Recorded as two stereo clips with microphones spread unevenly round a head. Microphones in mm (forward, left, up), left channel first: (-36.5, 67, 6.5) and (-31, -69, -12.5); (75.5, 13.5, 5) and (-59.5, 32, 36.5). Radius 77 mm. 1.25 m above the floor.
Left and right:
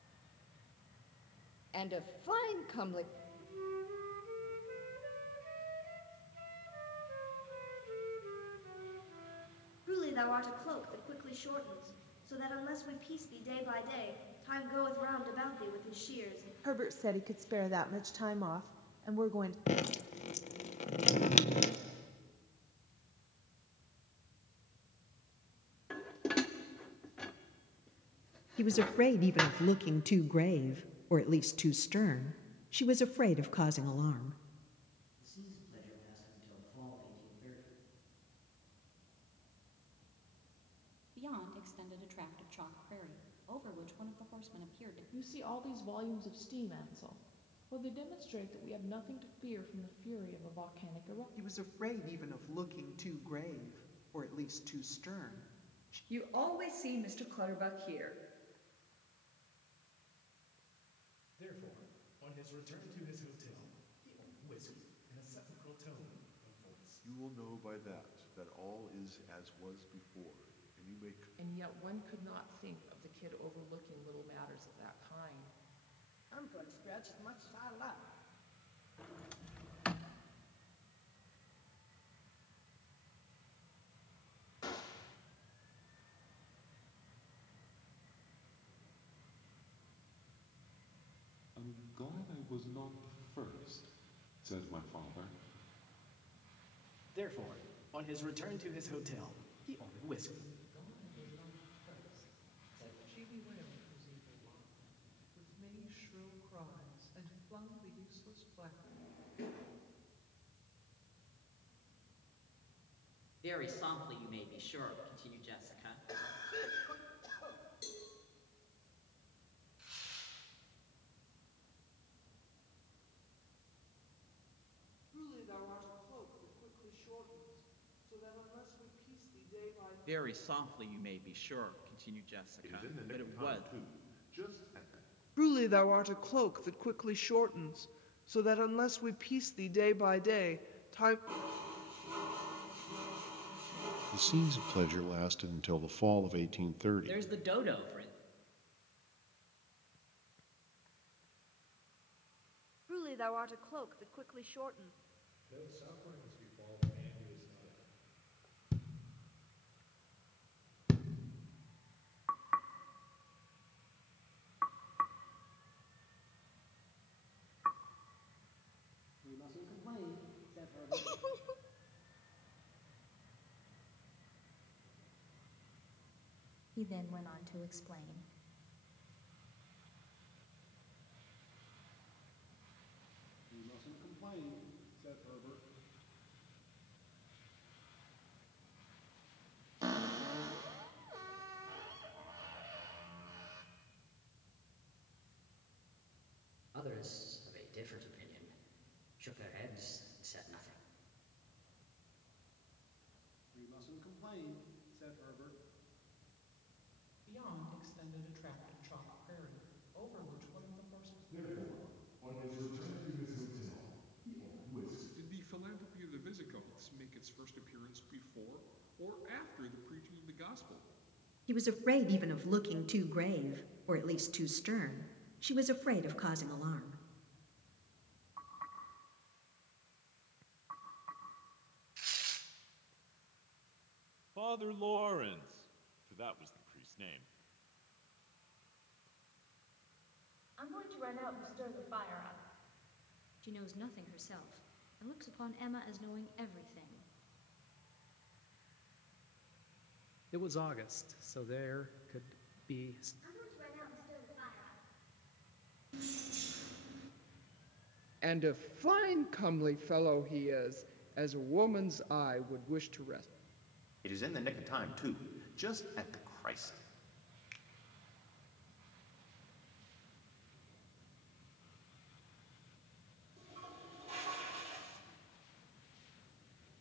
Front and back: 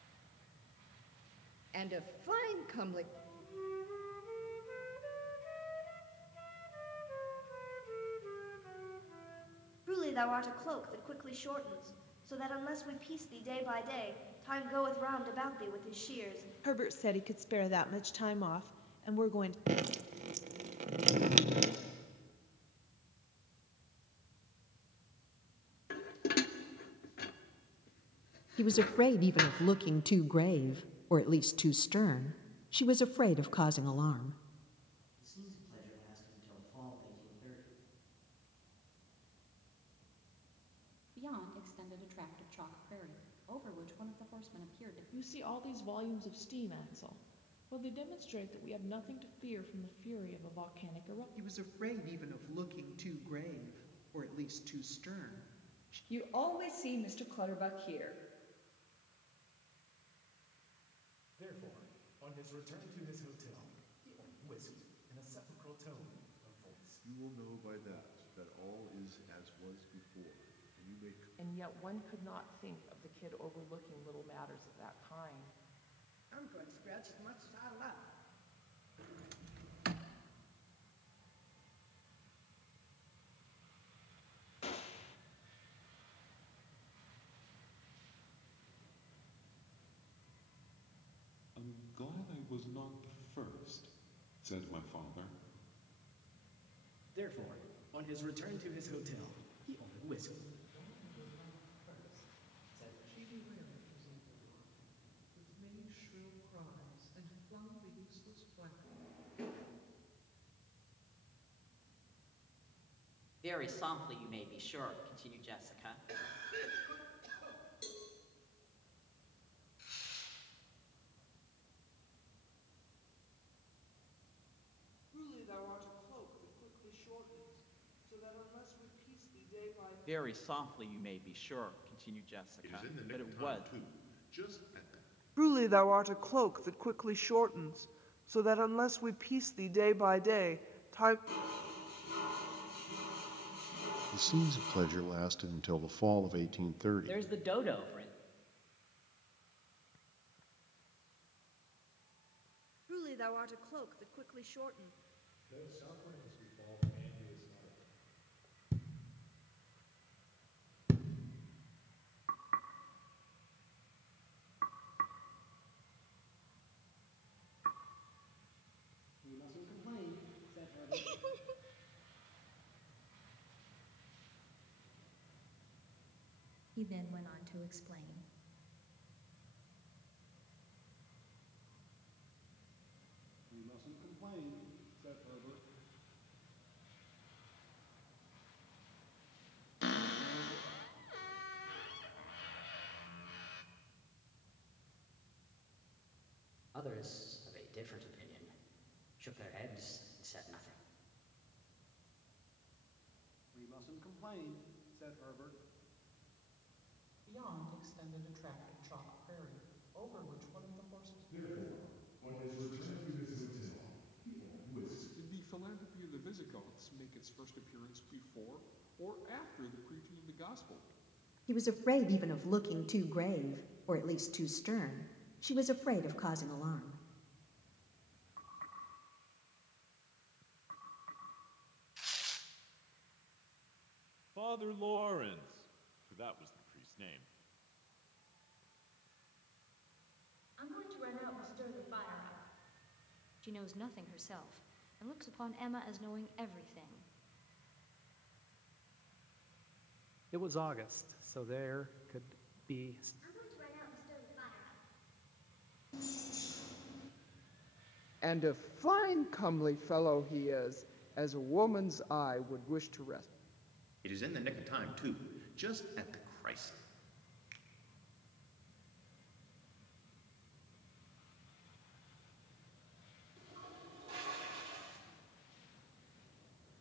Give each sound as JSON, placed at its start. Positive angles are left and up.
{"t": 1.7, "sound": "a woman speaking", "azimuth_deg": 145, "distance_m": 1.3}
{"t": 3.1, "sound": "a flute", "azimuth_deg": -95, "distance_m": 1.8}
{"t": 9.9, "sound": "a woman speaking", "azimuth_deg": 75, "distance_m": 3.0}
{"t": 16.6, "sound": "a woman speaking", "azimuth_deg": -25, "distance_m": 0.7}
{"t": 19.7, "sound": "dripping", "azimuth_deg": 135, "distance_m": 0.8}
{"t": 25.9, "sound": "dishes clattering", "azimuth_deg": 10, "distance_m": 1.1}
{"t": 28.6, "sound": "a woman speaking", "azimuth_deg": 45, "distance_m": 0.6}
{"t": 35.2, "sound": "a man speaking", "azimuth_deg": 55, "distance_m": 9.0}
{"t": 41.2, "sound": "a woman speaking", "azimuth_deg": -130, "distance_m": 2.5}
{"t": 45.1, "sound": "a woman speaking", "azimuth_deg": 30, "distance_m": 1.8}
{"t": 51.4, "sound": "a woman speaking", "azimuth_deg": 165, "distance_m": 2.5}
{"t": 56.1, "sound": "a woman speaking", "azimuth_deg": -55, "distance_m": 2.5}
{"t": 61.4, "sound": "a man speaking", "azimuth_deg": 100, "distance_m": 6.0}
{"t": 67.0, "sound": "a man speaking", "azimuth_deg": -175, "distance_m": 2.0}
{"t": 71.4, "sound": "a woman speaking", "azimuth_deg": -85, "distance_m": 1.9}
{"t": 76.3, "sound": "a man speaking", "azimuth_deg": 145, "distance_m": 3.0}
{"t": 79.0, "sound": "a sliding door", "azimuth_deg": 180, "distance_m": 1.0}
{"t": 84.6, "sound": "a gunshot", "azimuth_deg": 40, "distance_m": 1.1}
{"t": 91.6, "sound": "a man speaking", "azimuth_deg": 30, "distance_m": 3.0}
{"t": 97.2, "sound": "a man speaking", "azimuth_deg": -170, "distance_m": 3.5}
{"t": 100.4, "sound": "a man speaking", "azimuth_deg": 30, "distance_m": 8.0}
{"t": 103.1, "sound": "a woman speaking", "azimuth_deg": -165, "distance_m": 4.0}
{"t": 108.8, "sound": "a drawer", "azimuth_deg": 75, "distance_m": 7.0}
{"t": 113.4, "sound": "a woman speaking", "azimuth_deg": 80, "distance_m": 3.5}
{"t": 116.1, "sound": "a cough", "azimuth_deg": 155, "distance_m": 4.5}
{"t": 117.8, "sound": "a cowbell", "azimuth_deg": 75, "distance_m": 6.0}
{"t": 119.8, "sound": "tearing paper", "azimuth_deg": 0, "distance_m": 6.5}
{"t": 125.1, "sound": "a woman speaking", "azimuth_deg": 35, "distance_m": 4.0}
{"t": 130.1, "sound": "a woman speaking", "azimuth_deg": -100, "distance_m": 1.1}
{"t": 132.6, "sound": "a man speaking", "azimuth_deg": -10, "distance_m": 3.0}
{"t": 135.4, "sound": "a woman speaking", "azimuth_deg": 90, "distance_m": 0.6}
{"t": 141.3, "sound": "dishes clattering", "azimuth_deg": -5, "distance_m": 6.5}
{"t": 144.1, "sound": "a man speaking", "azimuth_deg": -120, "distance_m": 0.7}
{"t": 147.1, "sound": "a man speaking", "azimuth_deg": -90, "distance_m": 1.7}
{"t": 152.9, "sound": "a woman speaking", "azimuth_deg": -165, "distance_m": 0.9}
{"t": 155.5, "sound": "a man speaking", "azimuth_deg": -40, "distance_m": 4.0}
{"t": 156.8, "sound": "a thud", "azimuth_deg": 150, "distance_m": 1.0}
{"t": 162.3, "sound": "knocking", "azimuth_deg": -175, "distance_m": 1.2}
{"t": 169.2, "sound": "a man speaking", "azimuth_deg": 20, "distance_m": 3.0}
{"t": 170.9, "sound": "a giggle", "azimuth_deg": 155, "distance_m": 0.6}
{"t": 176.8, "sound": "a woman speaking", "azimuth_deg": 160, "distance_m": 2.0}
{"t": 183.5, "sound": "a man speaking", "azimuth_deg": 125, "distance_m": 3.0}
{"t": 189.8, "sound": "a cupboard door", "azimuth_deg": -15, "distance_m": 1.4}
{"t": 196.7, "sound": "a man speaking", "azimuth_deg": -95, "distance_m": 4.5}
{"t": 203.5, "sound": "a man speaking", "azimuth_deg": 65, "distance_m": 3.5}
{"t": 207.3, "sound": "a woman speaking", "azimuth_deg": 110, "distance_m": 7.0}
{"t": 211.3, "sound": "a man speaking", "azimuth_deg": -15, "distance_m": 9.0}
{"t": 215.2, "sound": "a man speaking", "azimuth_deg": -75, "distance_m": 1.9}
{"t": 221.5, "sound": "a woman speaking", "azimuth_deg": -80, "distance_m": 1.4}
{"t": 228.4, "sound": "knocking", "azimuth_deg": -135, "distance_m": 6.0}
{"t": 232.0, "sound": "tearing paper", "azimuth_deg": -95, "distance_m": 1.0}
{"t": 234.4, "sound": "a man speaking", "azimuth_deg": -130, "distance_m": 0.7}
{"t": 240.6, "sound": "a woman speaking", "azimuth_deg": -165, "distance_m": 5.0}
{"t": 243.4, "sound": "a woman speaking", "azimuth_deg": 85, "distance_m": 1.8}
{"t": 250.3, "sound": "a man speaking", "azimuth_deg": 90, "distance_m": 0.9}
{"t": 253.2, "sound": "a woman speaking", "azimuth_deg": -40, "distance_m": 6.0}
{"t": 255.9, "sound": "keys jangling", "azimuth_deg": -80, "distance_m": 1.6}
{"t": 258.2, "sound": "a woman speaking", "azimuth_deg": -70, "distance_m": 0.6}
{"t": 264.0, "sound": "a man speaking", "azimuth_deg": 160, "distance_m": 2.5}
{"t": 267.5, "sound": "a finger snap", "azimuth_deg": 180, "distance_m": 1.7}
{"t": 273.4, "sound": "a toilet flushing", "azimuth_deg": -130, "distance_m": 5.0}